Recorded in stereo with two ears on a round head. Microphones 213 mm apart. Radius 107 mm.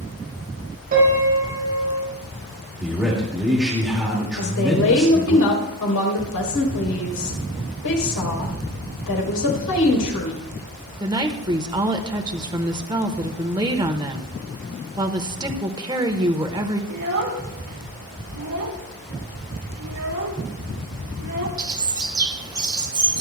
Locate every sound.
0.9 s a piano: 40° right (ahead or behind), 6.5 m
2.8 s a man speaking: centre (ahead or behind), 2 m
4.4 s a woman speaking: 85° left, 3.5 m
11.0 s a woman speaking: 15° right (ahead or behind), 1.1 m
16.9 s a child speaking: 80° right, 2.0 m
21.6 s a bird: 15° right (ahead or behind), 0.7 m